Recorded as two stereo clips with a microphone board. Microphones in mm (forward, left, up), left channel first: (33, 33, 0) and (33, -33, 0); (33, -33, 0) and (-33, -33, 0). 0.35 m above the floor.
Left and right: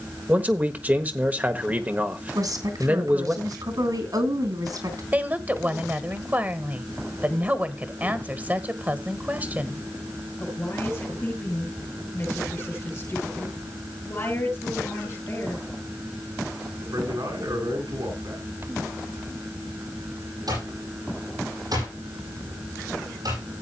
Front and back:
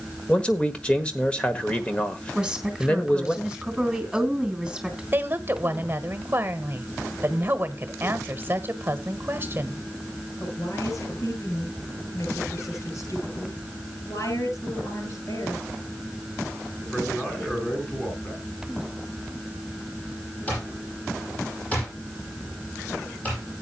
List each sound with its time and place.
0.3 s a man speaking: 55° right, 1.2 m
2.4 s a woman speaking: 100° right, 3 m
5.1 s a woman speaking: 145° right, 1.2 m
10.4 s a woman speaking: 40° left, 7 m
16.8 s a man speaking: 70° right, 4 m
20.5 s an alarm clock: 70° right, 8.5 m